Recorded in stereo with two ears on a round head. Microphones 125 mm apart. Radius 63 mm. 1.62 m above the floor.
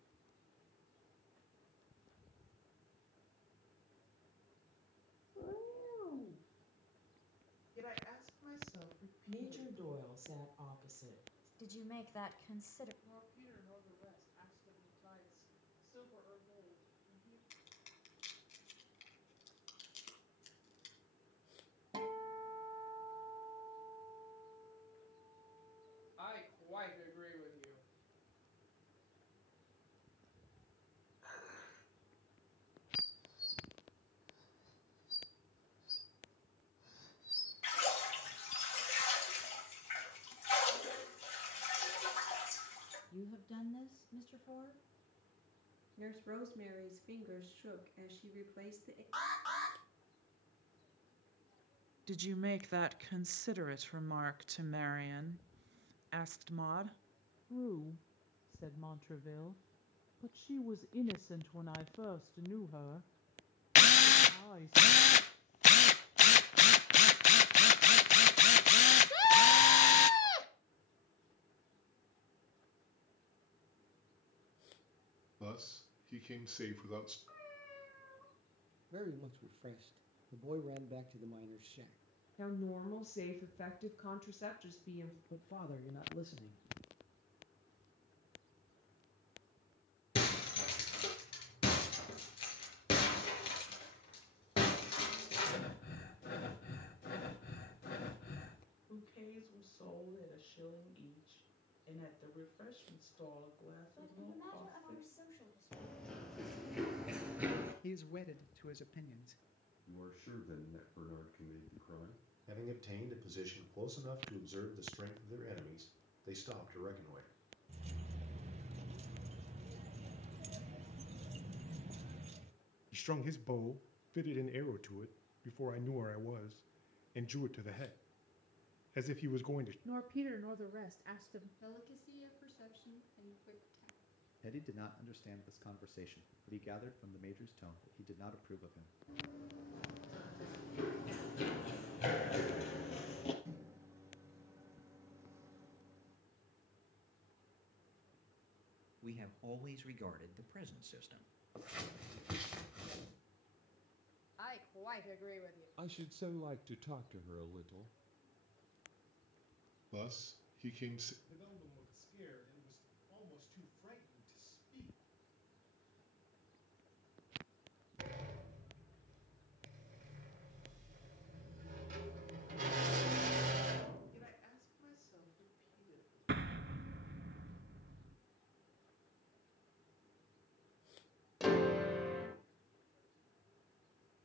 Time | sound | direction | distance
5.3 | a cat meowing | 50° left (ahead or behind) | 1.7 m
7.8 | a woman speaking | 25° left (ahead or behind) | 9 m
9.3 | a woman speaking | 20° right (ahead or behind) | 4.5 m
11.6 | a woman speaking | 20° left (ahead or behind) | 1.9 m
13.0 | a woman speaking | 25° left (ahead or behind) | 7 m
17.5 | a crack | 50° left (ahead or behind) | 2.5 m
21.9 | a guitar | 30° right (ahead or behind) | 1.8 m
26.2 | a woman speaking | 30° left (ahead or behind) | 8.5 m
31.2 | dishes clattering | 10° left (ahead or behind) | 5 m
32.9 | dishes clattering | 25° left (ahead or behind) | 7 m
37.6 | a splash | 45° left (ahead or behind) | 1.9 m
43.1 | a woman speaking | 35° left (ahead or behind) | 1.3 m
46.0 | a woman speaking | 75° right (ahead or behind) | 3.5 m
49.1 | an alarm | centre (ahead or behind) | 4 m
52.1 | a woman speaking | 85° right | 0.5 m
57.5 | a woman speaking | 15° left (ahead or behind) | 0.5 m
63.8 | a drill | 55° left (ahead or behind) | 0.6 m
69.1 | a scream | 25° left (ahead or behind) | 0.6 m
75.4 | a man speaking | 5° right (ahead or behind) | 2.5 m
77.3 | a cat meowing | 5° left (ahead or behind) | 7 m
78.9 | a man speaking | 40° right (ahead or behind) | 1.4 m
82.4 | a woman speaking | 50° left (ahead or behind) | 1.9 m
85.3 | a man speaking | 60° left (ahead or behind) | 1.2 m
90.2 | breaking glass | 40° left (ahead or behind) | 5 m
95.4 | breathing | 70° left (ahead or behind) | 3 m
98.9 | a woman speaking | 40° left (ahead or behind) | 6 m
104.0 | a woman speaking | 20° left (ahead or behind) | 6 m
105.7 | running footsteps | 10° left (ahead or behind) | 2.5 m
107.8 | a man speaking | 65° left (ahead or behind) | 1.2 m
109.9 | a man speaking | 45° left (ahead or behind) | 3 m
112.5 | a man speaking | 25° right (ahead or behind) | 4.5 m
117.7 | keys jangling | 45° right (ahead or behind) | 0.7 m
122.9 | a man speaking | 55° left (ahead or behind) | 1.0 m
129.8 | a woman speaking | 70° right (ahead or behind) | 0.8 m
131.6 | a woman speaking | 85° left | 4 m
134.4 | a man speaking | 60° left (ahead or behind) | 1.0 m
139.1 | running footsteps | 65° left (ahead or behind) | 4 m
143.4 | a microwave | 20° right (ahead or behind) | 1.2 m
149.0 | a man speaking | 60° right (ahead or behind) | 1.2 m
151.6 | scissors | 5° right (ahead or behind) | 4 m
154.4 | a woman speaking | 25° left (ahead or behind) | 1.4 m
155.8 | a man speaking | 40° right (ahead or behind) | 0.6 m
159.9 | a man speaking | 50° right (ahead or behind) | 1.8 m
161.2 | a man speaking | 35° left (ahead or behind) | 7 m
168.0 | a sliding door | 55° right (ahead or behind) | 3.5 m
174.1 | a woman speaking | 55° left (ahead or behind) | 4.5 m
176.3 | an explosion | 75° right (ahead or behind) | 0.8 m
181.4 | a piano | centre (ahead or behind) | 2.5 m